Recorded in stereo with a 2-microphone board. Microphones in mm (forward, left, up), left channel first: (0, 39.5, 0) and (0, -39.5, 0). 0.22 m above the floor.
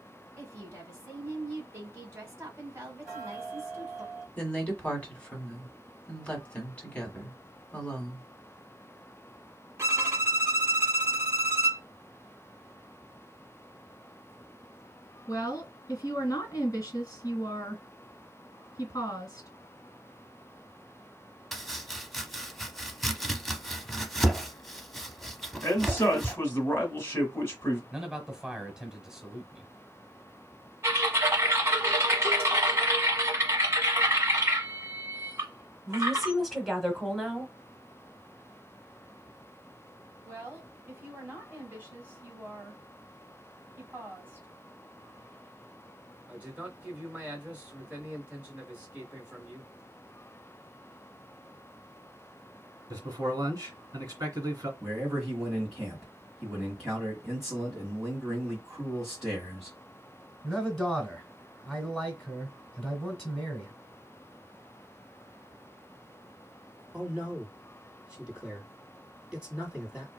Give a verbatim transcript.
If you'd ever seen him, you'd think he dressed up in velvet and lace and stood for them. Then they departed from them and left them together, alone. Well, if you are not ambitious, you are... He paused. And such was the rival ship which proved... None about the fire attempted to salute me. Will you see Mister Gathercole now? Well, if you are not ambitious, you are... He paused. I did not give you my address with any intention of escaping from you. Just before lunch, unexpectedly felt... Wherever he went in camp, he would encounter insolent and lingeringly cruel stares. You have a daughter. I like her, and I want to marry her. Oh no, she declared. It's nothing of that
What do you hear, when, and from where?
0.4 s a woman speaking: 30° right (ahead or behind), 1.4 m
3.0 s ticking: 5° right (ahead or behind), 1.6 m
4.4 s a woman speaking: 15° left (ahead or behind), 1.5 m
9.8 s a violin: 30° right (ahead or behind), 1.0 m
15.3 s a woman speaking: 40° left (ahead or behind), 1.9 m
21.5 s chopping: centre (ahead or behind), 0.6 m
25.6 s a man speaking: 30° left (ahead or behind), 1.4 m
27.9 s a man speaking: 10° right (ahead or behind), 1.1 m
30.8 s typing on a keyboard: 35° right (ahead or behind), 1.2 m
35.9 s a woman speaking: centre (ahead or behind), 1.1 m
40.2 s a woman speaking: 25° right (ahead or behind), 1.6 m
46.3 s a man speaking: 20° right (ahead or behind), 1.9 m
52.9 s a man speaking: 50° right (ahead or behind), 1.9 m
54.8 s a man speaking: 5° right (ahead or behind), 1.6 m
60.4 s a man speaking: centre (ahead or behind), 1.4 m
66.9 s a man speaking: 10° right (ahead or behind), 2.0 m